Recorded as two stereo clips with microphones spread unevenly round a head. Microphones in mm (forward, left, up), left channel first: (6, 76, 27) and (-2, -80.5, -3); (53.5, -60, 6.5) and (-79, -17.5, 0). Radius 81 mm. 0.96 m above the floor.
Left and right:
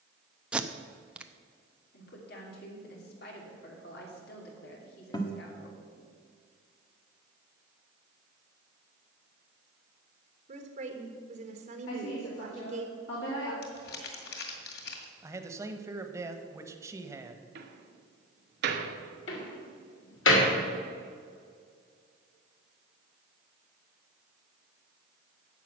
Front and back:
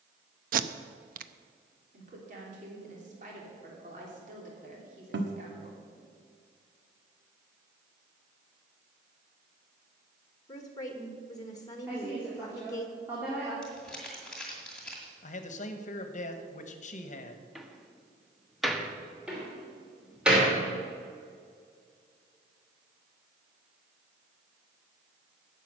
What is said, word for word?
And put down too that in spite of the purple, I still declare that he's a scoundrel. Ruth Brayton was in a sunny Mississippi gate. I had the same fear of death which she had.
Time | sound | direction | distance
0.5 | tape being pulled | 175° right | 0.7 m
1.9 | a woman speaking | 115° left | 3 m
5.1 | a guitar | 155° left | 1.3 m
10.5 | a woman speaking | 80° right | 1.5 m
11.9 | a woman speaking | 85° left | 3 m
13.6 | crumpling | 65° left | 2 m
15.2 | a man speaking | 35° right | 1.2 m
17.6 | a door slam | 110° right | 1.4 m
19.3 | a door slam | 75° left | 2.5 m